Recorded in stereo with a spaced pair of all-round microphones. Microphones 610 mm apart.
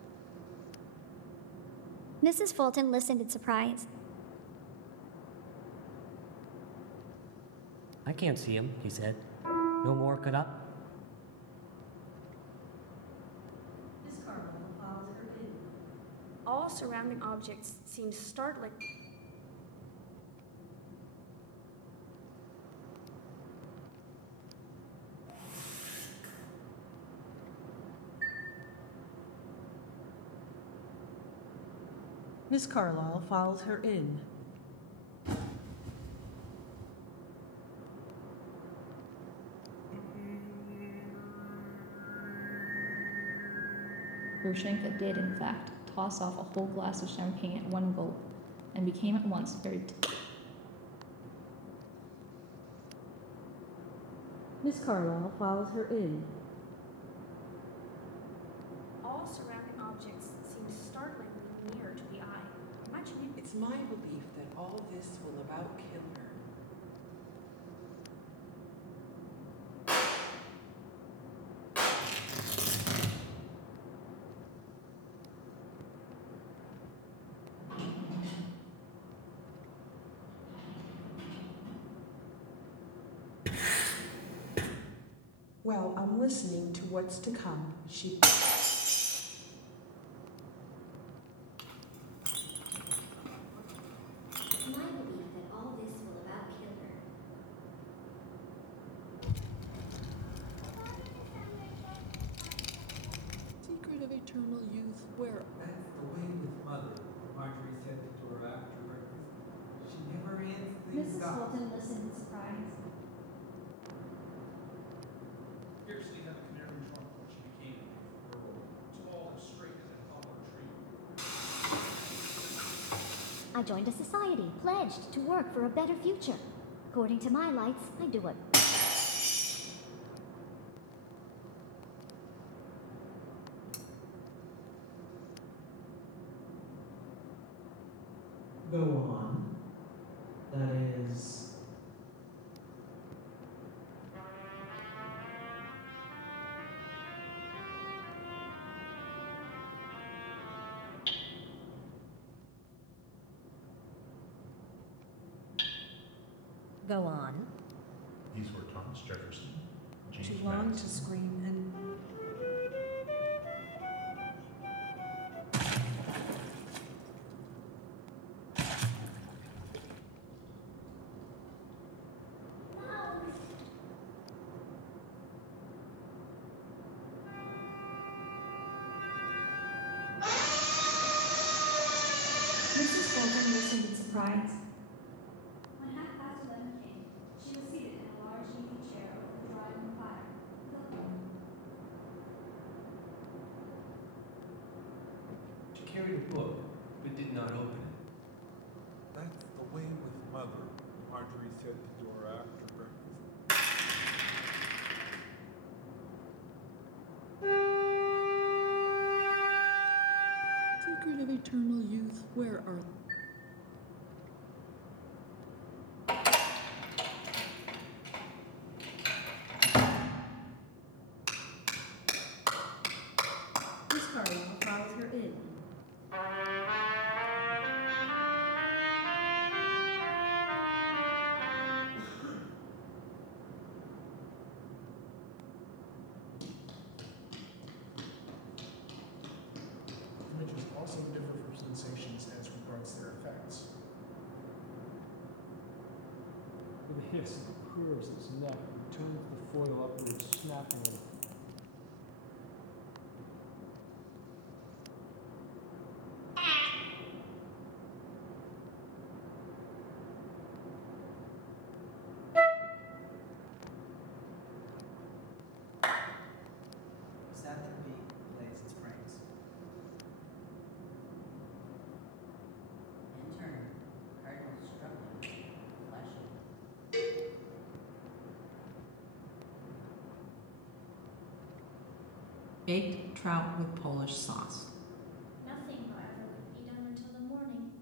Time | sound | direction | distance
2.2 | a woman speaking | 85° right | 0.5 m
8.1 | a man speaking | 45° right (ahead or behind) | 0.6 m
9.4 | a piano | 45° left (ahead or behind) | 6.5 m
14.0 | a woman speaking | 50° right (ahead or behind) | 7.5 m
16.5 | a woman speaking | 65° right (ahead or behind) | 0.8 m
18.8 | a clink | 30° right (ahead or behind) | 4.5 m
25.3 | a whoosh | 15° right (ahead or behind) | 2 m
28.2 | a chime | 65° left (ahead or behind) | 3.5 m
32.5 | a woman speaking | 50° left (ahead or behind) | 0.6 m
35.2 | a bird | 35° right (ahead or behind) | 2 m
39.9 | singing | 15° left (ahead or behind) | 0.9 m
44.4 | a woman speaking | 10° right (ahead or behind) | 1.2 m
50.0 | a clap | 45° right (ahead or behind) | 1.6 m
54.6 | a woman speaking | 10° left (ahead or behind) | 0.6 m
59.0 | a woman speaking | 50° left (ahead or behind) | 1.7 m
63.4 | a woman speaking | 80° right | 2 m
69.9 | a gunshot | centre (ahead or behind) | 5.5 m
72.0 | tearing paper | 20° right (ahead or behind) | 1.6 m
77.5 | a drawer | 30° left (ahead or behind) | 8 m
83.5 | writing | 15° right (ahead or behind) | 1.6 m
85.6 | a woman speaking | 85° left | 1.8 m
88.2 | breaking glass | 50° right (ahead or behind) | 1.4 m
91.6 | a clink | 30° right (ahead or behind) | 0.8 m
94.5 | a woman speaking | 15° left (ahead or behind) | 5 m
99.2 | a child speaking | 50° left (ahead or behind) | 0.6 m
103.6 | a woman speaking | 80° right | 0.7 m
105.6 | a man speaking | 30° left (ahead or behind) | 6 m
110.9 | a woman speaking | centre (ahead or behind) | 2.5 m
115.9 | a man speaking | 20° left (ahead or behind) | 6.5 m
121.2 | frying | 30° left (ahead or behind) | 1.1 m
123.5 | a woman speaking | 70° left (ahead or behind) | 0.6 m
128.5 | breaking glass | 35° left (ahead or behind) | 2.5 m
133.7 | cutlery clinking | 25° left (ahead or behind) | 0.7 m
138.6 | a woman speaking | 80° left | 2.5 m
144.1 | a trumpet | 35° right (ahead or behind) | 5.5 m
151.1 | hammering | 55° left (ahead or behind) | 1.5 m
156.8 | a woman speaking | 55° right (ahead or behind) | 0.7 m
158.3 | a man speaking | 65° right (ahead or behind) | 5 m
160.2 | a woman speaking | 60° right (ahead or behind) | 1.4 m
161.7 | a flute | 15° left (ahead or behind) | 0.5 m
165.5 | a splash | 45° right (ahead or behind) | 0.7 m
169.4 | a child speaking | 75° right (ahead or behind) | 3.5 m
172.7 | a child speaking | 75° left (ahead or behind) | 3.5 m
177.2 | a flute | 55° left (ahead or behind) | 2.5 m
180.2 | a scream | 20° right (ahead or behind) | 5 m
182.7 | a woman speaking | 70° right (ahead or behind) | 2.0 m
185.8 | a woman speaking | 35° left (ahead or behind) | 3 m
190.9 | a snare drum | 45° left (ahead or behind) | 4.5 m
195.8 | a man speaking | 55° left (ahead or behind) | 3 m
199.2 | a man speaking | 65° right (ahead or behind) | 1.3 m
203.5 | a rattle | 80° right | 1.6 m
207.4 | a flute | 5° left (ahead or behind) | 5.5 m
210.8 | a woman speaking | 20° right (ahead or behind) | 0.6 m
213.1 | a chime | 50° right (ahead or behind) | 2 m
216.1 | a door slam | 5° left (ahead or behind) | 1.8 m
221.3 | a clap | 35° right (ahead or behind) | 2 m
223.9 | a woman speaking | 20° left (ahead or behind) | 2 m
226.1 | a trumpet | 85° right | 2.5 m
231.9 | a cough | 25° left (ahead or behind) | 2.5 m
236.4 | running footsteps | 45° left (ahead or behind) | 3.5 m
240.3 | a man speaking | 45° left (ahead or behind) | 1.9 m
246.9 | a man speaking | 40° left (ahead or behind) | 0.8 m
250.0 | a crack | 30° right (ahead or behind) | 0.5 m
256.4 | breathing | 25° right (ahead or behind) | 1.5 m
262.4 | a flute | 5° right (ahead or behind) | 0.6 m
265.8 | a clap | 45° left (ahead or behind) | 2.5 m
267.3 | a man speaking | 40° right (ahead or behind) | 3.5 m
273.1 | a man speaking | 55° left (ahead or behind) | 7.5 m
275.2 | a finger snap | 60° right (ahead or behind) | 6.5 m
276.9 | a cowbell | 35° left (ahead or behind) | 5 m
282.7 | a woman speaking | 25° right (ahead or behind) | 1.4 m
285.4 | a woman speaking | 50° left (ahead or behind) | 3.5 m